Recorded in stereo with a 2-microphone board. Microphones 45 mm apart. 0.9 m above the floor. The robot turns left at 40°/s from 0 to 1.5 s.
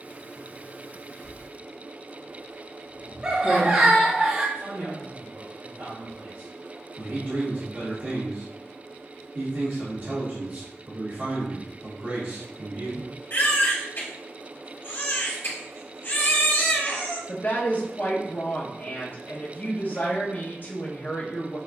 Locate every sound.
1.2 s writing: 30° left (ahead or behind), 1.4 m; by 3.9 s 40° left (ahead or behind), 1.4 m
3.2 s laughter: 25° right (ahead or behind), 0.8 m
4.5 s a man speaking: 65° right (ahead or behind), 1.9 m
7.0 s a man speaking: 55° right (ahead or behind), 1.3 m
13.3 s a baby crying: 55° left (ahead or behind), 1.8 m
17.3 s a woman speaking: 45° left (ahead or behind), 0.7 m